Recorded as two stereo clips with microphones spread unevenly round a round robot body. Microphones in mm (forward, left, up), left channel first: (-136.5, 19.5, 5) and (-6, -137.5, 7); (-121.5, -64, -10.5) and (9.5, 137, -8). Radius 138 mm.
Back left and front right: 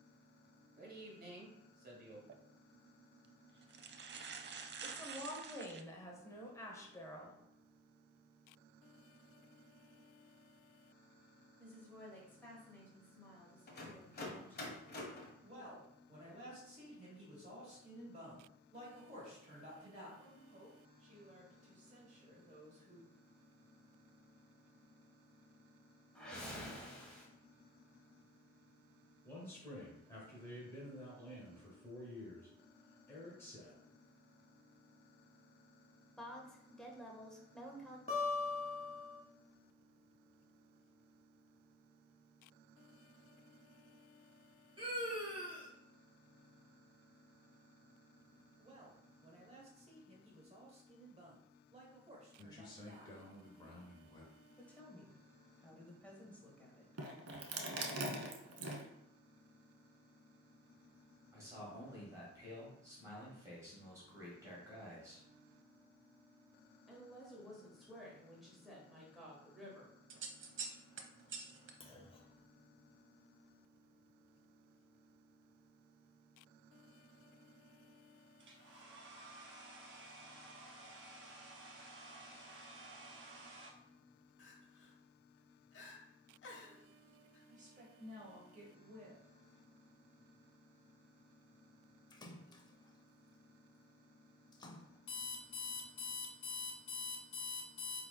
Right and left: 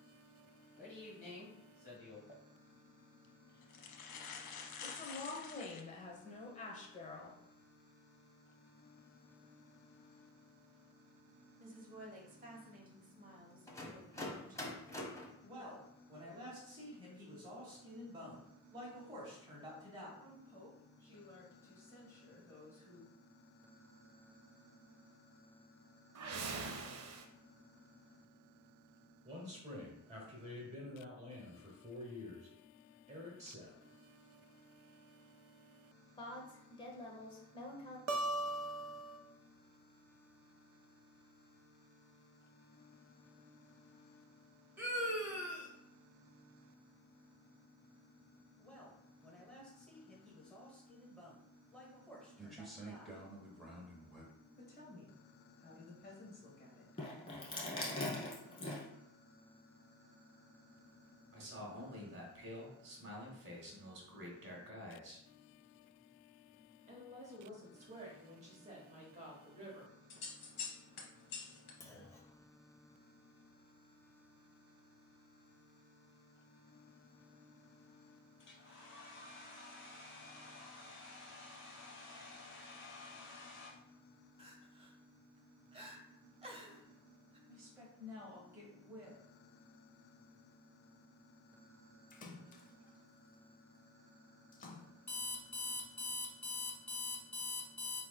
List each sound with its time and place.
0.8 s a man speaking: 75° right, 1.8 m
2.3 s crumpling: 90° right, 0.5 m
4.8 s a woman speaking: 165° right, 1.2 m
11.6 s a woman speaking: 60° left, 1.1 m
13.7 s a rattle: 160° left, 1.3 m
15.4 s a man speaking: 5° right, 1.9 m
20.2 s a woman speaking: 55° right, 1.6 m
26.1 s a whoosh: 45° left, 0.5 m
29.2 s a man speaking: 70° left, 1.5 m
36.2 s a woman speaking: 150° right, 0.9 m
38.1 s a guitar: 65° left, 0.5 m
44.8 s a scream: 15° right, 1.0 m
48.6 s a man speaking: 40° right, 1.0 m
52.4 s a man speaking: 150° left, 1.1 m
54.5 s a woman speaking: 150° right, 1.7 m
57.0 s dripping: 55° right, 0.8 m
61.3 s a man speaking: 25° left, 1.4 m
66.9 s a woman speaking: 40° left, 1.1 m
70.1 s scissors: 70° right, 0.7 m
71.8 s a clunk: 170° left, 0.8 m
78.4 s a hair dryer: 70° right, 1.2 m
84.4 s crying: 120° left, 0.8 m
87.5 s a woman speaking: 20° right, 1.0 m
92.1 s a splash: 165° right, 0.6 m
95.1 s an alarm clock: 155° left, 1.8 m